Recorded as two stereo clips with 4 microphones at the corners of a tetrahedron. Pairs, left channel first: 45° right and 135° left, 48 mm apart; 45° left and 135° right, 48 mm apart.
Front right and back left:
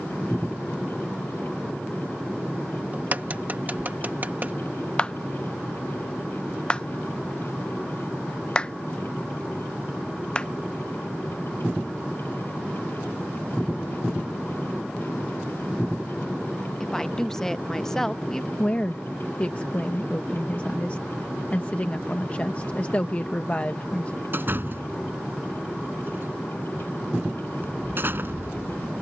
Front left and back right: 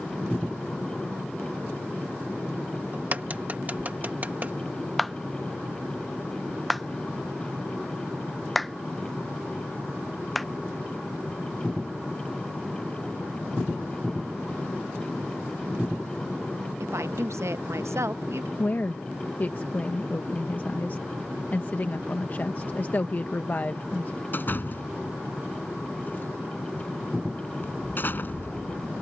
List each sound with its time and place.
2.9 s a crack: straight behind
5.0 s a clap: 40° right
16.8 s a woman speaking: 125° right
18.6 s a woman speaking: 5° left
24.3 s a door slam: 95° left